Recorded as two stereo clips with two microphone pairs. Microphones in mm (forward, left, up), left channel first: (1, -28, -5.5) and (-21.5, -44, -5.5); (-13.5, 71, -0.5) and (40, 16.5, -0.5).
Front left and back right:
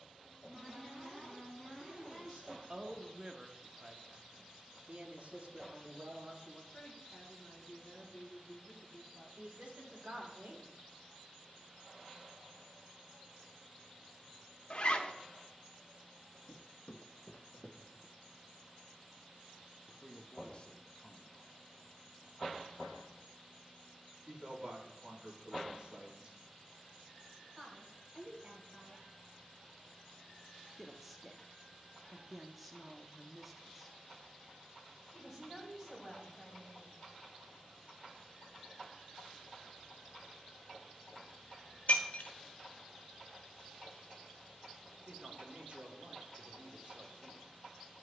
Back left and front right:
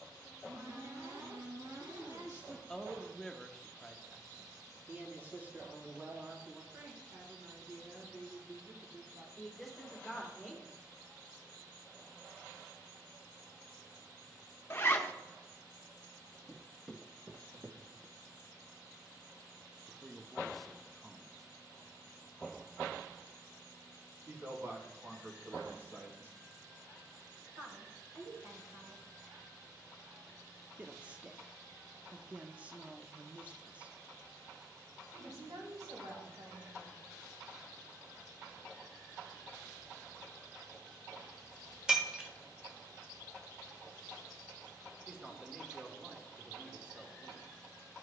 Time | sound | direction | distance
0.2 | a cupboard door | 65° right | 3.5 m
2.7 | a man speaking | 155° right | 0.8 m
4.9 | a man speaking | 110° right | 2.5 m
6.7 | a woman speaking | straight ahead | 2 m
9.4 | a woman speaking | 140° right | 2.0 m
14.7 | a zipper | 80° left | 0.7 m
16.5 | footsteps | 45° left | 1.1 m
19.9 | a man speaking | 50° left | 0.7 m
24.3 | a man speaking | 100° right | 1.9 m
27.6 | a woman speaking | 95° right | 2.5 m
30.8 | a woman speaking | 80° right | 0.6 m
35.1 | a woman speaking | 65° right | 3.5 m
41.9 | breaking glass | 35° left | 1.3 m
45.0 | a man speaking | 120° right | 1.3 m